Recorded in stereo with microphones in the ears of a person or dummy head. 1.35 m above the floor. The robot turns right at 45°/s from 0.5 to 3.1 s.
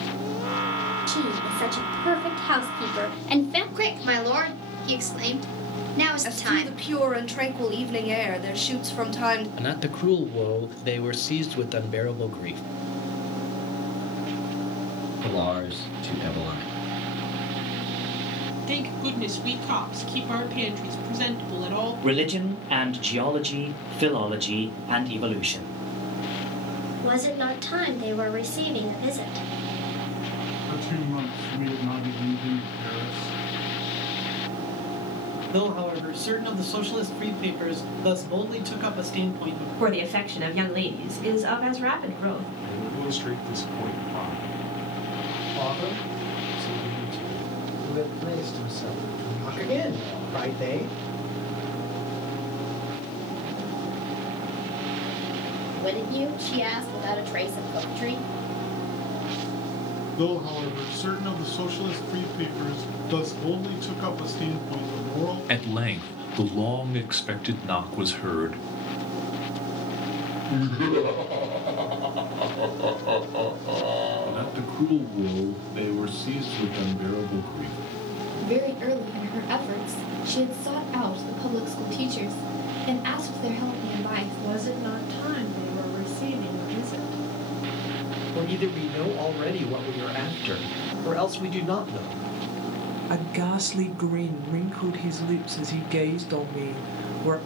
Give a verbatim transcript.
She is such a perfect housekeeper. And fat quick, my lord, he exclaimed. Now is the time. As through the pure and tranquil evening air there shoots from time... And at the cruel woe, they were seized with unbearable grief. Lars to Eveline. Thank goodness we cops keep our pantries presentable at all. Religion and geology, philology and evolution. Was it not time they were receiving a visit? For two months we had not even been in Paris. Though, however, certain of the socialist free papers thus boldly took up a standpoint for the affection of young ladies is of as rapid growth. I will illustrate this point upon. Father, who had placed himself. Knock again, cried they. Wouldn't you? She asked without a trace of coquetry. Though, however, certain of the socialist free papers thus boldly took up a standpoint of moral... At length, the long-expected knock was heard. And at the cruel woe, they were seized with unbearable grief. Very early in her efforts, she had sought out the public school teachers and asked their help and advice. Was it not time they were receiving a visit? For either we know already what we are after, or else we do not know. A ghastly grin wrinkled his lips as he gazed on me, where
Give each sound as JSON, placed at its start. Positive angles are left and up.
{"t": 1.1, "sound": "a woman speaking", "side_deg": -80, "distance_m": 1.2}
{"t": 3.8, "sound": "a woman speaking", "side_deg": -60, "distance_m": 1.0}
{"t": 6.2, "sound": "a woman speaking", "side_deg": 0, "distance_m": 1.0}
{"t": 9.6, "sound": "a man speaking", "side_deg": 45, "distance_m": 0.6}
{"t": 15.2, "sound": "a man speaking", "side_deg": -20, "distance_m": 2.5}
{"t": 18.7, "sound": "a woman speaking", "side_deg": -45, "distance_m": 1.3}
{"t": 22.0, "sound": "a man speaking", "side_deg": -30, "distance_m": 0.8}
{"t": 27.0, "sound": "a woman speaking", "side_deg": -60, "distance_m": 1.1}
{"t": 30.7, "sound": "a man speaking", "side_deg": -25, "distance_m": 2.5}
{"t": 35.5, "sound": "a man speaking", "side_deg": -40, "distance_m": 1.0}
{"t": 39.8, "sound": "a woman speaking", "side_deg": -55, "distance_m": 1.3}
{"t": 42.6, "sound": "a man speaking", "side_deg": -5, "distance_m": 2.5}
{"t": 45.5, "sound": "a man speaking", "side_deg": -5, "distance_m": 2.5}
{"t": 49.4, "sound": "a man speaking", "side_deg": -15, "distance_m": 2.5}
{"t": 55.8, "sound": "a woman speaking", "side_deg": -10, "distance_m": 1.0}
{"t": 60.2, "sound": "a man speaking", "side_deg": 20, "distance_m": 1.4}
{"t": 65.5, "sound": "a man speaking", "side_deg": -10, "distance_m": 0.8}
{"t": 70.5, "sound": "laughter", "side_deg": -30, "distance_m": 1.6}
{"t": 74.3, "sound": "a man speaking", "side_deg": -35, "distance_m": 1.1}
{"t": 78.4, "sound": "a woman speaking", "side_deg": -45, "distance_m": 1.2}
{"t": 84.4, "sound": "a woman speaking", "side_deg": -50, "distance_m": 0.6}
{"t": 88.3, "sound": "a man speaking", "side_deg": 5, "distance_m": 1.5}
{"t": 93.1, "sound": "a woman speaking", "side_deg": -50, "distance_m": 0.6}